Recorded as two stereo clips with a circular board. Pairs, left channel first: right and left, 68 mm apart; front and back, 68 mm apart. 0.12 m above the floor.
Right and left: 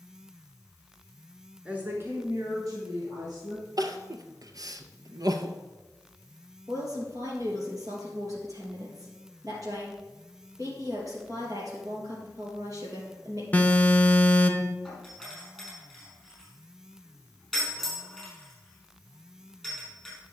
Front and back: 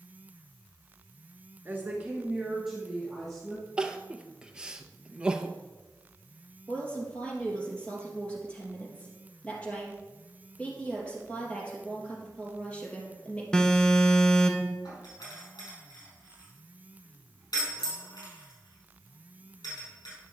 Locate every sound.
1.6 s a woman speaking: 150° left, 1.5 m; by 3.7 s 85° left, 3.5 m
3.8 s crying: 100° left, 0.7 m
6.7 s a woman speaking: 70° left, 3 m
13.5 s an alarm: 65° right, 0.8 m
14.8 s a doorbell: 5° left, 4.5 m